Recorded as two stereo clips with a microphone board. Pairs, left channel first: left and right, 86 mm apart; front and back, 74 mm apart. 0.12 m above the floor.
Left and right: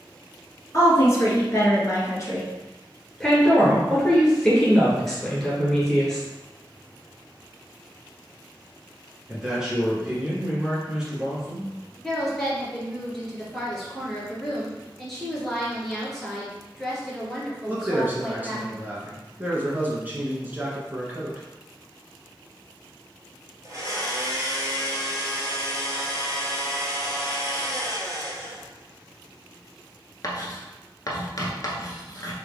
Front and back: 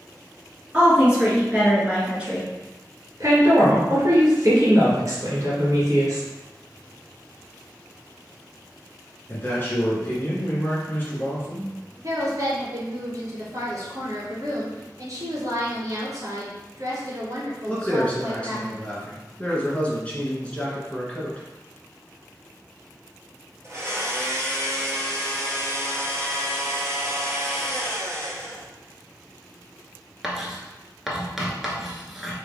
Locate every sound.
0.7 s a woman speaking: 115° left, 1.7 m
3.2 s a woman speaking: 170° left, 2.0 m
9.3 s a man speaking: 15° right, 1.8 m
12.0 s a woman speaking: 175° left, 1.9 m
17.7 s a man speaking: 50° right, 1.3 m
23.6 s a blender: 135° right, 1.2 m
30.2 s writing: 95° left, 0.9 m